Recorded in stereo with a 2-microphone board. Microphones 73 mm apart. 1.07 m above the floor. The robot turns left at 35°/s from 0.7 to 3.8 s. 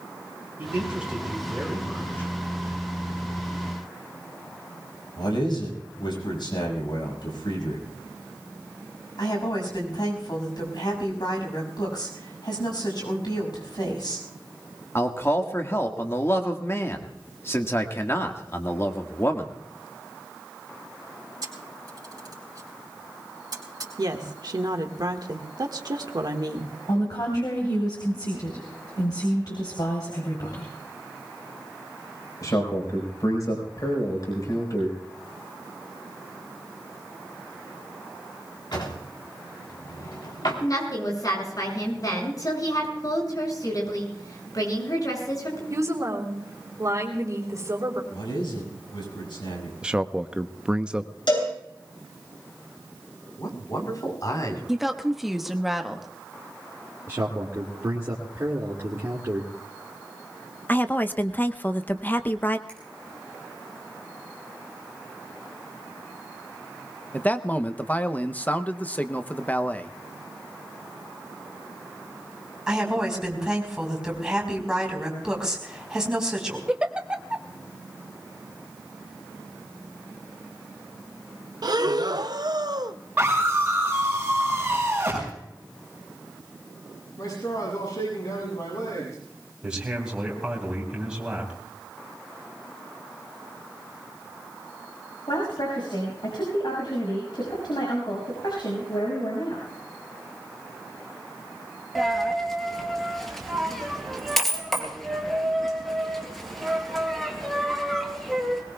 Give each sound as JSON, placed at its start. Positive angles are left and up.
{"t": 0.6, "sound": "a man speaking", "azimuth_deg": -155, "distance_m": 6.0}
{"t": 5.2, "sound": "a man speaking", "side_deg": 80, "distance_m": 6.0}
{"t": 9.2, "sound": "a woman speaking", "side_deg": 65, "distance_m": 6.5}
{"t": 14.9, "sound": "a man speaking", "side_deg": 35, "distance_m": 1.6}
{"t": 21.4, "sound": "a camera shutter", "side_deg": -60, "distance_m": 3.5}
{"t": 24.0, "sound": "a woman speaking", "side_deg": -60, "distance_m": 1.5}
{"t": 26.9, "sound": "a woman speaking", "side_deg": 70, "distance_m": 3.5}
{"t": 32.4, "sound": "a man speaking", "side_deg": 50, "distance_m": 4.5}
{"t": 38.7, "sound": "a drawer", "side_deg": 70, "distance_m": 3.0}
{"t": 40.6, "sound": "a woman speaking", "side_deg": 50, "distance_m": 6.5}
{"t": 45.7, "sound": "a woman speaking", "side_deg": -40, "distance_m": 4.0}
{"t": 48.1, "sound": "a man speaking", "side_deg": 80, "distance_m": 6.5}
{"t": 49.8, "sound": "a man speaking", "side_deg": -10, "distance_m": 0.7}
{"t": 51.3, "sound": "a cowbell", "side_deg": 80, "distance_m": 8.0}
{"t": 53.4, "sound": "a man speaking", "side_deg": 50, "distance_m": 4.0}
{"t": 54.7, "sound": "a woman speaking", "side_deg": 0, "distance_m": 1.1}
{"t": 57.1, "sound": "a man speaking", "side_deg": -40, "distance_m": 2.0}
{"t": 60.7, "sound": "a woman speaking", "side_deg": 25, "distance_m": 0.7}
{"t": 62.7, "sound": "a finger snap", "side_deg": 15, "distance_m": 5.5}
{"t": 67.1, "sound": "a man speaking", "side_deg": 20, "distance_m": 0.7}
{"t": 72.7, "sound": "a woman speaking", "side_deg": -10, "distance_m": 4.0}
{"t": 76.7, "sound": "a giggle", "side_deg": -10, "distance_m": 0.9}
{"t": 81.6, "sound": "breathing", "side_deg": -60, "distance_m": 0.5}
{"t": 83.2, "sound": "a scream", "side_deg": -20, "distance_m": 5.0}
{"t": 87.2, "sound": "a man speaking", "side_deg": 65, "distance_m": 7.0}
{"t": 89.6, "sound": "a man speaking", "side_deg": -10, "distance_m": 4.5}
{"t": 95.3, "sound": "a woman speaking", "side_deg": 85, "distance_m": 6.0}
{"t": 102.0, "sound": "a dropped coin", "side_deg": 5, "distance_m": 2.5}